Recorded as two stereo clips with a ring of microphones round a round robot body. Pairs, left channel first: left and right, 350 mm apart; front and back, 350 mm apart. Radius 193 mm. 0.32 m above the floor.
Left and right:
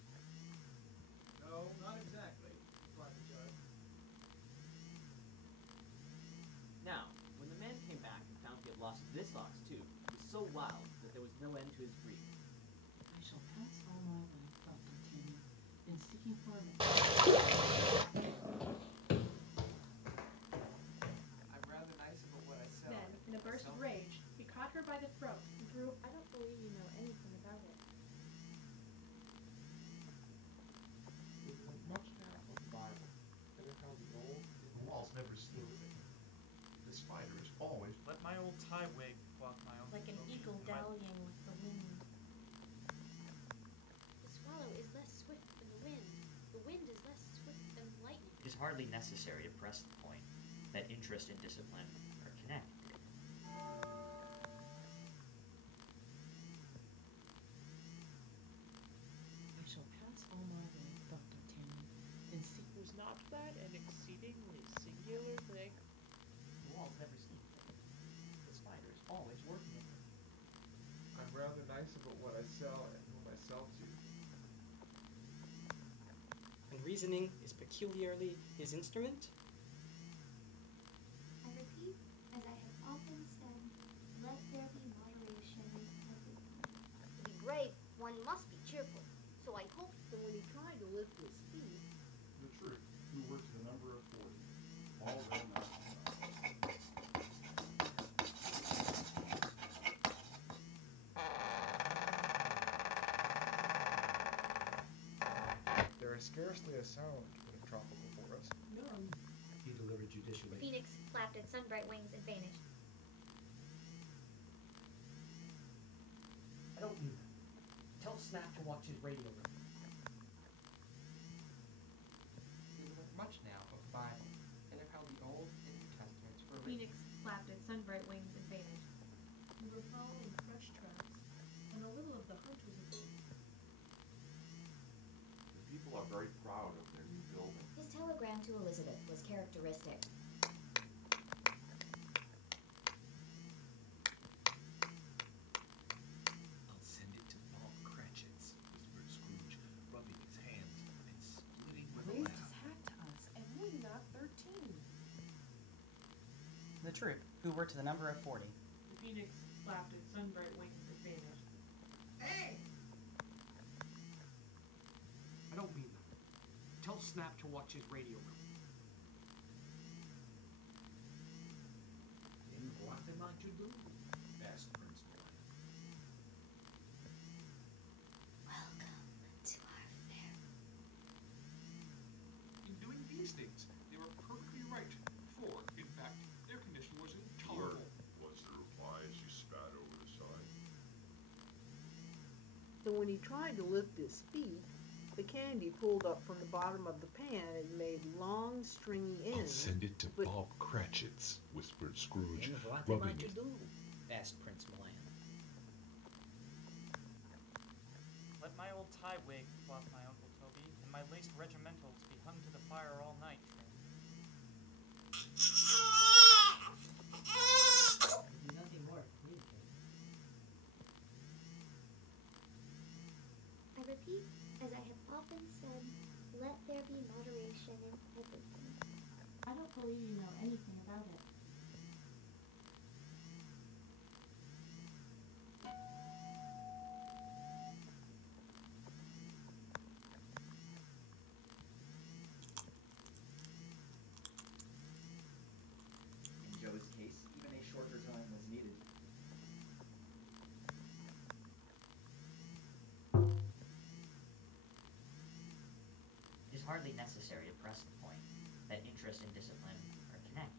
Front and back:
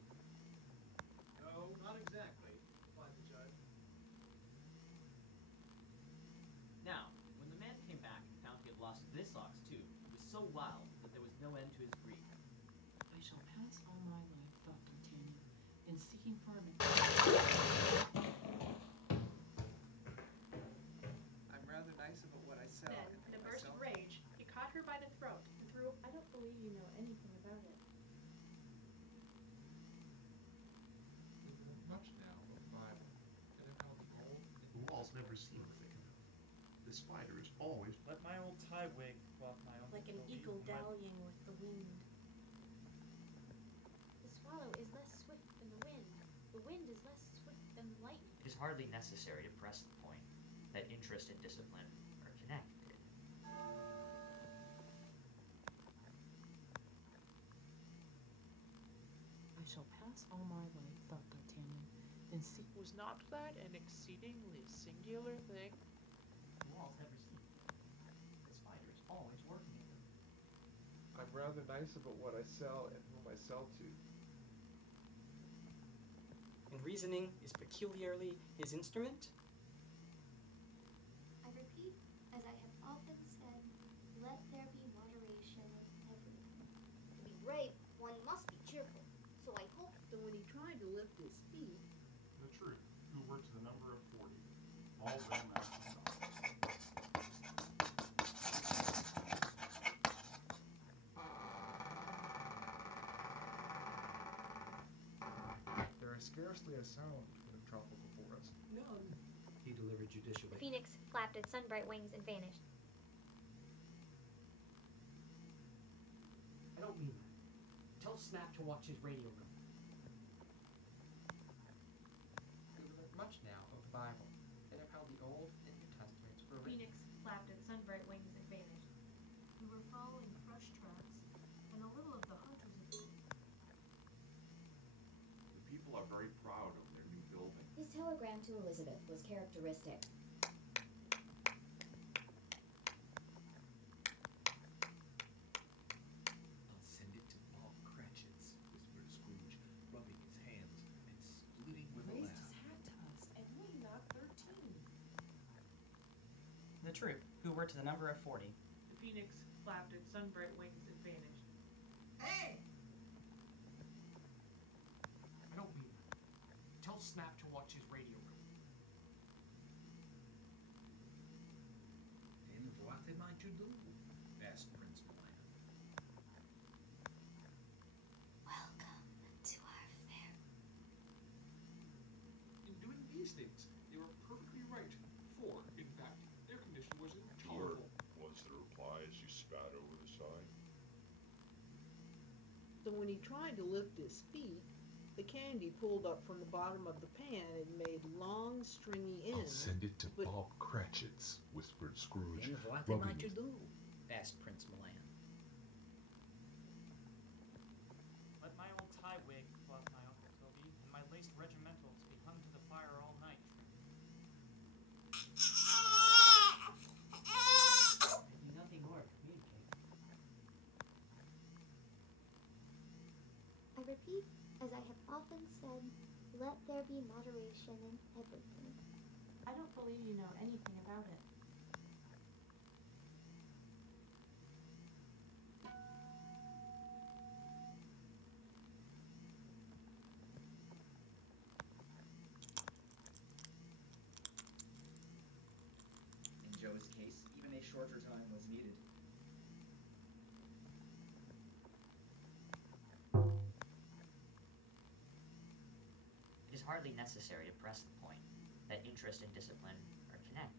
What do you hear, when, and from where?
1.4 s a man speaking: 175° right, 5 m; by 3.6 s 170° left, 5 m
6.8 s a man speaking: 10° right, 3.5 m
13.1 s a woman speaking: 175° right, 5 m
16.8 s a bird: 20° right, 1.3 m
18.1 s footsteps: 30° right, 0.5 m; by 21.3 s 75° left, 1.4 m
21.5 s a woman speaking: 125° right, 1.9 m
22.9 s a woman speaking: 175° right, 5.5 m
26.0 s a woman speaking: 130° left, 1.0 m
31.4 s a man speaking: 165° left, 5.5 m
34.7 s a man speaking: 140° right, 2.5 m
38.0 s a man speaking: 120° left, 1.6 m
39.9 s a woman speaking: 135° left, 1.4 m
44.2 s a woman speaking: 105° left, 1.5 m
48.4 s a man speaking: 25° left, 2.5 m
53.4 s a bell: 165° right, 5 m
59.6 s a woman speaking: 110° right, 1.0 m
62.8 s a woman speaking: 90° right, 0.9 m
66.6 s a man speaking: 25° left, 1.8 m
71.1 s a woman speaking: 125° right, 1.2 m
76.7 s a man speaking: 90° left, 1.2 m
81.4 s a woman speaking: 150° left, 3.5 m
87.2 s a woman speaking: 10° left, 1.4 m
90.1 s a woman speaking: 155° right, 1.0 m
92.4 s a man speaking: 160° right, 3.5 m
95.1 s writing: 85° right, 1.8 m
101.2 s a squeak: 80° left, 0.6 m
106.0 s a man speaking: 35° left, 1.3 m
108.7 s a man speaking: 155° left, 4 m
110.5 s a woman speaking: 95° right, 1.2 m
116.8 s a man speaking: 170° left, 1.7 m
122.8 s a man speaking: 35° right, 2 m
126.5 s a woman speaking: 5° left, 4 m
129.6 s a woman speaking: 25° right, 3.5 m
132.9 s a cowbell: 175° right, 1.8 m
135.5 s a man speaking: 175° right, 5 m
137.8 s a woman speaking: 120° left, 1.6 m
140.0 s a clap: 35° left, 0.7 m
146.7 s a man speaking: 55° left, 1.9 m
151.9 s a woman speaking: 5° left, 2.5 m
156.8 s a man speaking: 10° right, 1.6 m
158.9 s a woman speaking: 165° left, 4.5 m
162.2 s a shout: 160° right, 4.5 m
165.5 s a man speaking: 5° left, 3 m
172.4 s a man speaking: 170° right, 5 m
178.5 s whispering: 160° right, 4 m
182.7 s a man speaking: 45° left, 2.5 m
187.4 s a man speaking: 125° right, 1.6 m
192.8 s a woman speaking: 20° left, 1.0 m
199.3 s a man speaking: 60° left, 0.8 m
202.3 s a man speaking: 40° right, 1.2 m
208.4 s a man speaking: straight ahead, 1.6 m
215.1 s a baby crying: 40° right, 2.5 m
218.3 s a man speaking: 155° left, 3.5 m
223.8 s a woman speaking: 65° right, 1.0 m
229.5 s a woman speaking: 165° left, 3 m
235.6 s a guitar: 130° left, 2.0 m
242.4 s chewing: 125° right, 0.5 m
246.4 s a man speaking: 175° left, 5 m
253.1 s tapping: 130° left, 0.5 m
256.5 s a man speaking: 175° right, 3 m